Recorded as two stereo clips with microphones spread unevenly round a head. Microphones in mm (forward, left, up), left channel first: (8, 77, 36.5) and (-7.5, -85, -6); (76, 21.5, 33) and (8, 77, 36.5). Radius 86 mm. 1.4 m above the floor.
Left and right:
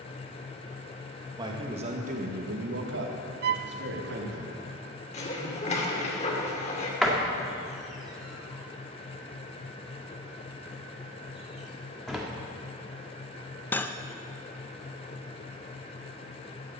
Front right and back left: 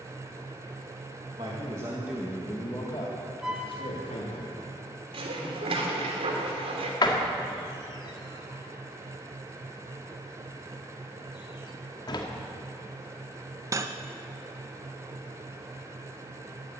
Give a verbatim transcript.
My food is undoing when you woke up, which was very kind of you.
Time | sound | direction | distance
1.4 | a man speaking | 160° right | 2.5 m
3.4 | a violin | 135° right | 0.8 m
5.1 | dishes clattering | 135° left | 2.5 m
7.0 | a door slam | straight ahead | 1.9 m
13.7 | cutlery clinking | 130° left | 0.6 m